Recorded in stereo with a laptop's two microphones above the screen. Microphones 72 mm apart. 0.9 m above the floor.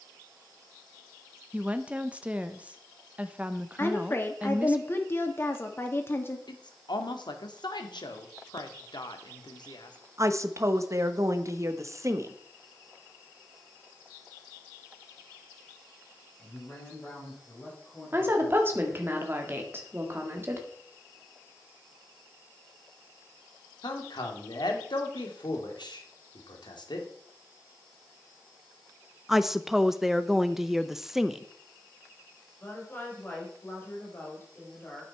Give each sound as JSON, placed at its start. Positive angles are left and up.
{"t": 1.5, "sound": "a woman speaking", "side_deg": -15, "distance_m": 0.8}
{"t": 3.8, "sound": "a woman speaking", "side_deg": 30, "distance_m": 2.0}
{"t": 6.5, "sound": "a woman speaking", "side_deg": 80, "distance_m": 1.7}
{"t": 10.2, "sound": "a woman speaking", "side_deg": -40, "distance_m": 0.9}
{"t": 16.4, "sound": "a man speaking", "side_deg": 35, "distance_m": 5.0}
{"t": 18.1, "sound": "a woman speaking", "side_deg": -30, "distance_m": 1.9}
{"t": 23.8, "sound": "a man speaking", "side_deg": 80, "distance_m": 2.5}
{"t": 29.3, "sound": "a woman speaking", "side_deg": -5, "distance_m": 0.6}
{"t": 32.6, "sound": "a woman speaking", "side_deg": 30, "distance_m": 4.5}